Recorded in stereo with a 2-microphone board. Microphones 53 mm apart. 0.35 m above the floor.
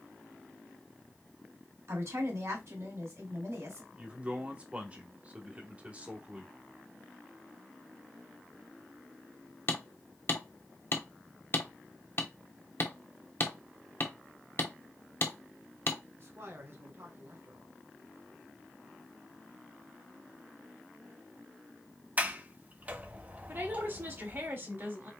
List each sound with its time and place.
1.9 s a woman speaking: 60° right (ahead or behind), 2.5 m
3.9 s a man speaking: 25° right (ahead or behind), 1.1 m
9.7 s hammering: 45° left (ahead or behind), 0.9 m
16.2 s a man speaking: 50° right (ahead or behind), 1.6 m
22.2 s a sliding door: 30° right (ahead or behind), 0.7 m
23.5 s a woman speaking: 40° right (ahead or behind), 2 m